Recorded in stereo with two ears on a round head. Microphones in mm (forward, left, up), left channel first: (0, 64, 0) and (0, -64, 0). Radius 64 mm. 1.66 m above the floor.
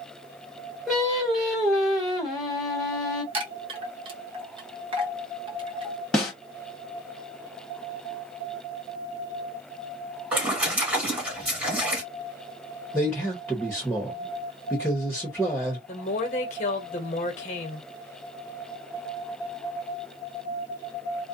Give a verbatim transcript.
They'd have to be small, because the supply... The more they killed, the more came.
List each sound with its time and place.
0.9 s singing: centre (ahead or behind), 1.6 m
3.3 s a chime: 35° right (ahead or behind), 0.9 m
6.1 s a snare drum: 5° left (ahead or behind), 1.1 m
10.3 s a splash: 10° right (ahead or behind), 2 m
12.9 s a man speaking: 5° left (ahead or behind), 1.0 m
15.9 s a woman speaking: 50° left (ahead or behind), 1.0 m